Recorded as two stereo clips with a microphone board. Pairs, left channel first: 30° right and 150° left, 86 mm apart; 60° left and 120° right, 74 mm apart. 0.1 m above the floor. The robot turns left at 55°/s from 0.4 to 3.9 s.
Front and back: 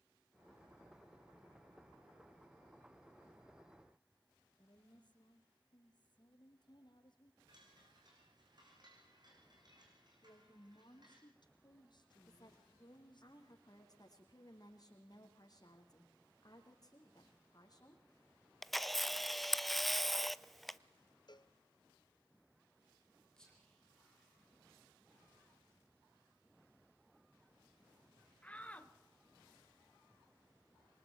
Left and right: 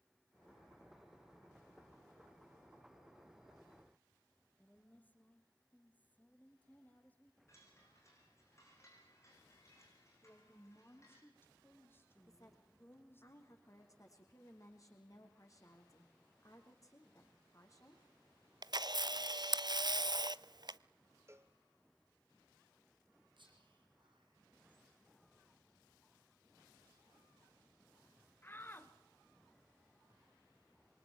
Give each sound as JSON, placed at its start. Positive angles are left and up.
{"t": 4.6, "sound": "a woman speaking", "azimuth_deg": -10, "distance_m": 3.0}
{"t": 7.5, "sound": "a chime", "azimuth_deg": 115, "distance_m": 8.0}
{"t": 10.2, "sound": "a woman speaking", "azimuth_deg": 0, "distance_m": 5.0}
{"t": 12.3, "sound": "a woman speaking", "azimuth_deg": 15, "distance_m": 5.5}
{"t": 18.6, "sound": "a camera shutter", "azimuth_deg": -120, "distance_m": 0.6}
{"t": 21.3, "sound": "a cowbell", "azimuth_deg": -65, "distance_m": 0.9}
{"t": 23.4, "sound": "whispering", "azimuth_deg": -115, "distance_m": 6.0}
{"t": 28.4, "sound": "a shout", "azimuth_deg": 30, "distance_m": 1.6}